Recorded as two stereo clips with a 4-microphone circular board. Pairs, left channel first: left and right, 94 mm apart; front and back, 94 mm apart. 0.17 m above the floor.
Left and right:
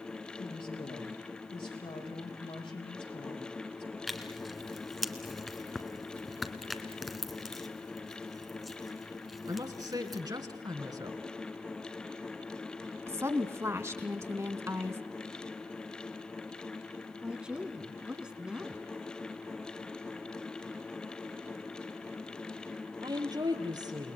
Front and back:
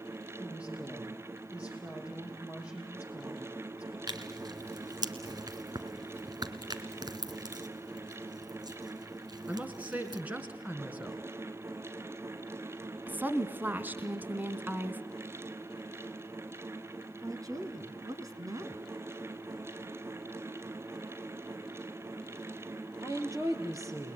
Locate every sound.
0.4 s a woman speaking: 105° left, 7 m
4.1 s tearing paper: straight behind, 1.7 m
9.5 s a man speaking: 110° right, 2.5 m
13.1 s a woman speaking: 125° right, 1.6 m
17.2 s a woman speaking: 165° right, 1.9 m
23.0 s a woman speaking: 130° right, 4.5 m